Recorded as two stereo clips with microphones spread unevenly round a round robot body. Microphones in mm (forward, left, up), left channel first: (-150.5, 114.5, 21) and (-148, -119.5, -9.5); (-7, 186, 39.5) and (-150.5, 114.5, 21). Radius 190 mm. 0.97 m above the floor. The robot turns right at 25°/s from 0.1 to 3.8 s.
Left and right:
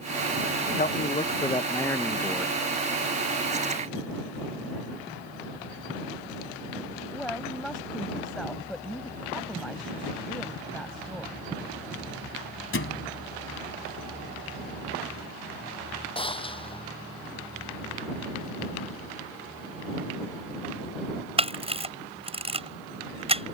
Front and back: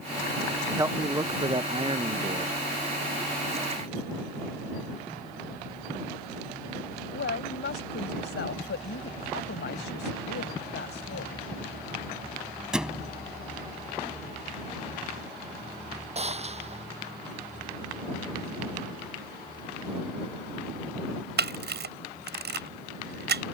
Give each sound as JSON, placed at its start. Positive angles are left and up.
{"t": 0.8, "sound": "a man speaking", "azimuth_deg": 145}
{"t": 7.1, "sound": "a woman speaking", "azimuth_deg": 5}
{"t": 12.7, "sound": "a thud", "azimuth_deg": 120}
{"t": 16.1, "sound": "a gunshot", "azimuth_deg": 160}
{"t": 21.4, "sound": "a camera shutter", "azimuth_deg": -155}